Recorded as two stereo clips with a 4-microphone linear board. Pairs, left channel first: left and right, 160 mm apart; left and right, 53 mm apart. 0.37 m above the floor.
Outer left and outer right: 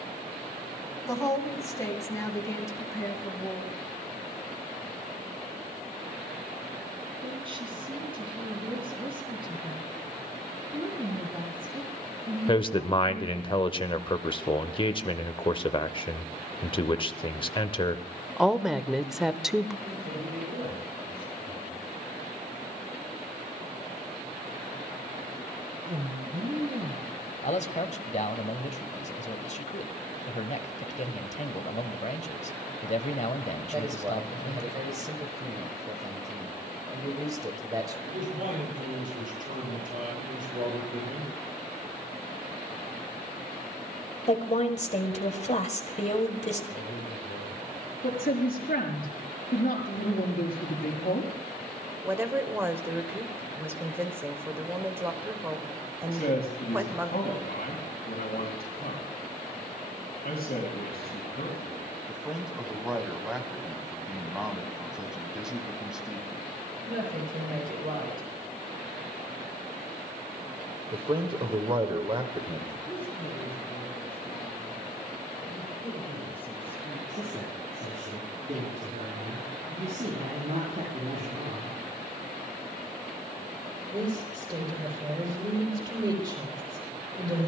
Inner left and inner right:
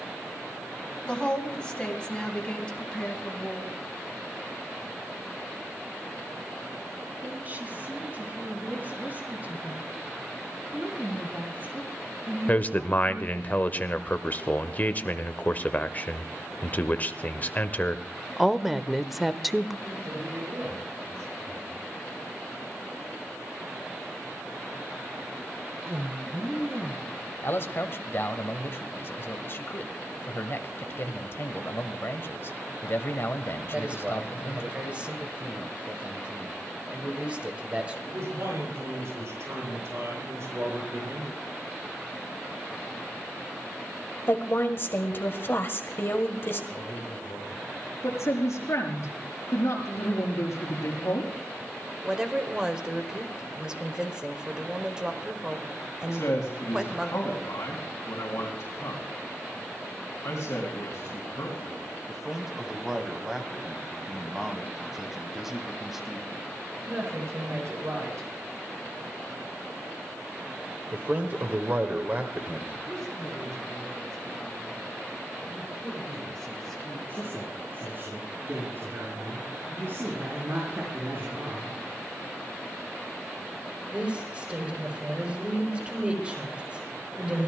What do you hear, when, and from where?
1.1 s a woman speaking: 20° left (ahead or behind), 3 m
7.2 s a woman speaking: 35° right (ahead or behind), 4 m
12.5 s a man speaking: 30° left (ahead or behind), 1.0 m
18.4 s a woman speaking: 5° right (ahead or behind), 0.8 m
19.8 s a man speaking: 80° right, 7.5 m
25.9 s a woman speaking: 55° right (ahead or behind), 3 m
27.4 s a man speaking: 45° left (ahead or behind), 1.5 m
33.7 s a man speaking: 25° right (ahead or behind), 2 m
38.0 s a man speaking: 60° right (ahead or behind), 9 m
44.3 s a woman speaking: 45° left (ahead or behind), 2.0 m
46.7 s a man speaking: 45° left (ahead or behind), 5.5 m
48.0 s a woman speaking: 65° left (ahead or behind), 5.5 m
52.0 s a woman speaking: 15° right (ahead or behind), 1.5 m
56.1 s a man speaking: 65° left (ahead or behind), 3.5 m
62.1 s a man speaking: 5° right (ahead or behind), 2.5 m
66.8 s a woman speaking: 60° right (ahead or behind), 9.5 m
70.9 s a man speaking: 35° right (ahead or behind), 1.5 m
72.9 s a woman speaking: 10° left (ahead or behind), 8.5 m
77.1 s a man speaking: 45° right (ahead or behind), 5.5 m
83.9 s a woman speaking: 25° right (ahead or behind), 10 m